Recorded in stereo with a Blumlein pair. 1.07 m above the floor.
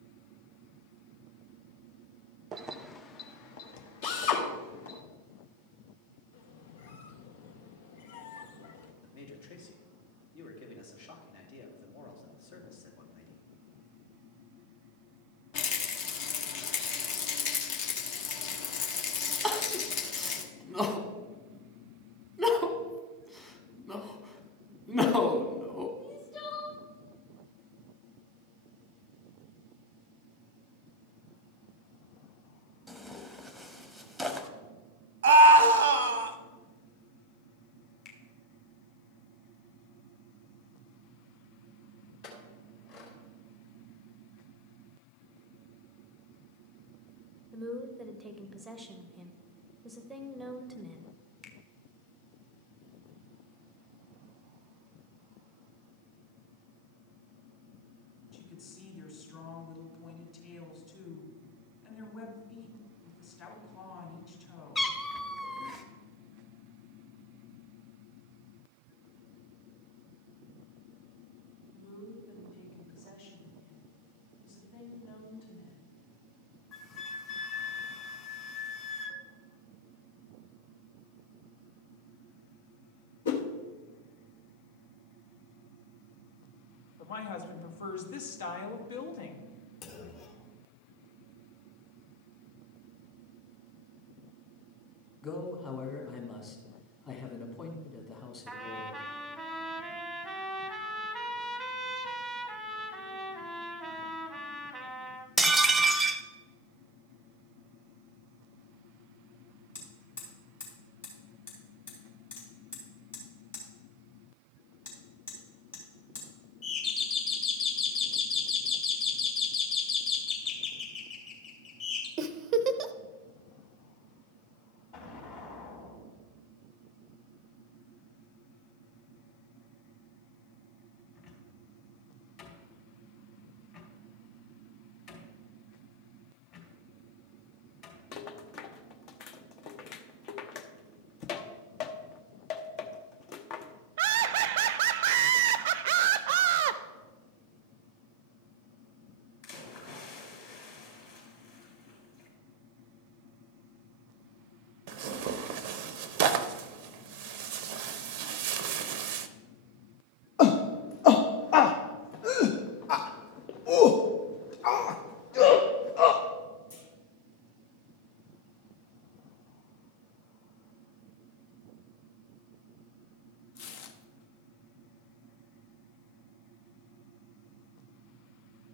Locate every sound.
2.5 s keys jangling: 25° right, 0.6 m; by 5.0 s 70° left, 2.5 m
4.0 s a drill: 55° left, 2 m
6.3 s a squeak: 60° left, 0.8 m
9.0 s a man speaking: 55° left, 2 m
15.5 s a rattle: 45° left, 1.3 m
19.4 s crying: straight ahead, 1.3 m
26.0 s crying: 30° left, 2.0 m
32.9 s tearing paper: straight ahead, 1.1 m
35.2 s a scream: 65° right, 0.7 m
38.0 s a finger snap: 35° left, 1.8 m
42.2 s a clink: 45° left, 3 m
47.5 s a woman speaking: 10° right, 0.8 m
51.4 s a finger snap: 25° left, 1.3 m
58.3 s a woman speaking: 25° left, 3.5 m
64.8 s a cat meowing: 10° left, 1.1 m
71.7 s a woman speaking: 60° left, 3.5 m
76.7 s a flute: 25° left, 1.0 m
83.2 s a whoosh: 55° left, 1.0 m
87.0 s a woman speaking: 60° left, 1.4 m
89.8 s a clunk: 35° left, 1.5 m
95.2 s a man speaking: 20° left, 2 m
98.5 s a trumpet: 5° right, 1.0 m
105.4 s dishes clattering: 5° right, 0.6 m
109.8 s hammering: 65° left, 3.5 m
116.6 s a doorbell: 35° left, 2.5 m
122.2 s a giggle: 30° right, 0.6 m
124.9 s an explosion: 55° left, 3 m
131.2 s a cupboard door: 35° left, 2.5 m
138.1 s a rattle: 35° left, 0.8 m
144.0 s laughter: 55° right, 0.6 m
149.4 s a splash: 60° left, 3.5 m
154.9 s tearing paper: 50° right, 0.6 m
160.4 s a shout: 45° left, 0.5 m
166.7 s a clunk: 70° left, 3 m
173.6 s tearing paper: 50° left, 0.9 m